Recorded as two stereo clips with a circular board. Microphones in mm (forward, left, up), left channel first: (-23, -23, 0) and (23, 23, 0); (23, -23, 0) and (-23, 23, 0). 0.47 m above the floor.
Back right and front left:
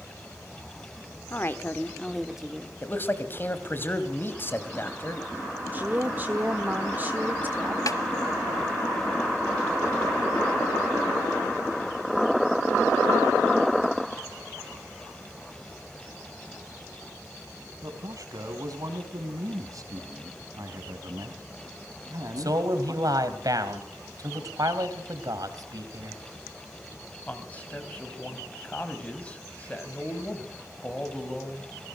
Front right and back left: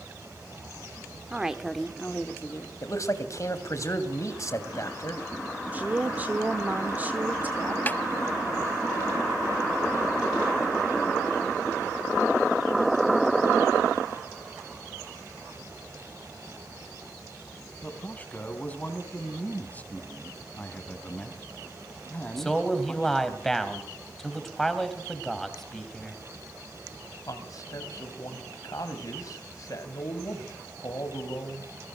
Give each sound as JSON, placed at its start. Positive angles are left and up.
{"t": 1.3, "sound": "a woman speaking", "azimuth_deg": -155, "distance_m": 1.4}
{"t": 2.8, "sound": "a man speaking", "azimuth_deg": -80, "distance_m": 2.5}
{"t": 5.7, "sound": "a woman speaking", "azimuth_deg": 85, "distance_m": 1.1}
{"t": 7.9, "sound": "a snare drum", "azimuth_deg": -105, "distance_m": 0.9}
{"t": 17.8, "sound": "a man speaking", "azimuth_deg": 20, "distance_m": 3.5}
{"t": 22.4, "sound": "a man speaking", "azimuth_deg": 40, "distance_m": 3.0}
{"t": 27.3, "sound": "a man speaking", "azimuth_deg": -70, "distance_m": 3.5}